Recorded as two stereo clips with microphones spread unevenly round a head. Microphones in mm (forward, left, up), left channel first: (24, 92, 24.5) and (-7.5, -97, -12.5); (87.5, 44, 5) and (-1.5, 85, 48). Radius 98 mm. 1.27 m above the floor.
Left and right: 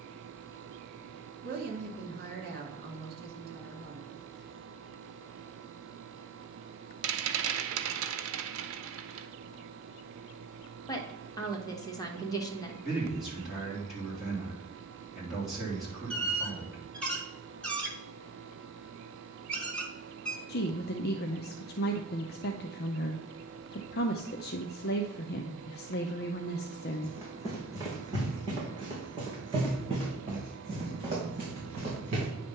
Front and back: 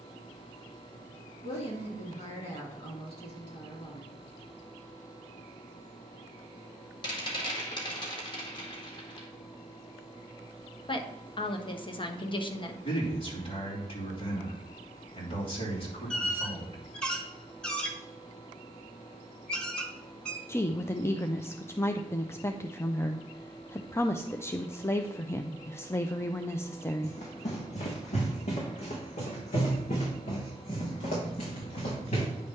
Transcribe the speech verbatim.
William had been hired out almost his entire life. But all of this is on condition that Vitiges retired to Ravenna, and Belisarius quickly followed. She, with an eagerness which might have been expected from her, had promised that she would slave for him if slavery were necessary.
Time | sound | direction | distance
1.4 | a woman speaking | 55° right | 2 m
7.0 | a rattle | 80° right | 0.9 m
10.9 | a woman speaking | 10° left | 1.3 m
12.8 | a man speaking | 10° right | 3 m
16.1 | a squeak | 120° left | 1.0 m
20.5 | a woman speaking | 45° left | 0.5 m
27.0 | running footsteps | 15° right | 3 m